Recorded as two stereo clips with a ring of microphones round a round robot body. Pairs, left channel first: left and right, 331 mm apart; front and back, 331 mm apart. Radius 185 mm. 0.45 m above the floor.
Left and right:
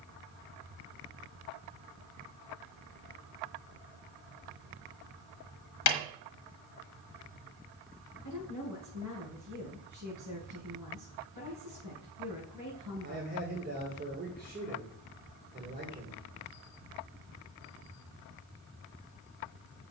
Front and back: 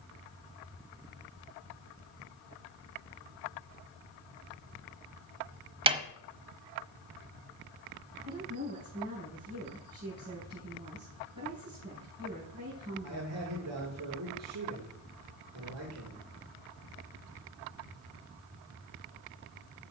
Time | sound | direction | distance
5.9 | a snare drum | 105° left | 1.2 m
8.2 | a woman speaking | 115° right | 6 m
13.0 | a man speaking | 145° right | 2.5 m